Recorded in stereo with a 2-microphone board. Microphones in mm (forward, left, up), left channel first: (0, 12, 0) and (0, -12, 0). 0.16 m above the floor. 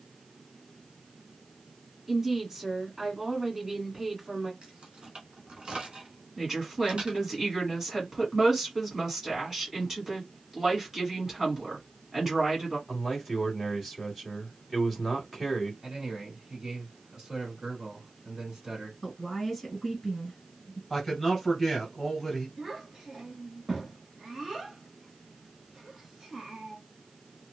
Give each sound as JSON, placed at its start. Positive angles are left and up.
{"t": 2.1, "sound": "a woman speaking", "side_deg": -15, "distance_m": 1.7}
{"t": 4.6, "sound": "keys jangling", "side_deg": -45, "distance_m": 1.0}
{"t": 6.4, "sound": "a woman speaking", "side_deg": -20, "distance_m": 1.7}
{"t": 12.9, "sound": "a man speaking", "side_deg": -10, "distance_m": 1.2}
{"t": 15.8, "sound": "a man speaking", "side_deg": -35, "distance_m": 1.6}
{"t": 19.0, "sound": "a woman speaking", "side_deg": 0, "distance_m": 1.5}
{"t": 20.9, "sound": "a man speaking", "side_deg": 5, "distance_m": 1.6}
{"t": 22.6, "sound": "a child speaking", "side_deg": -20, "distance_m": 1.1}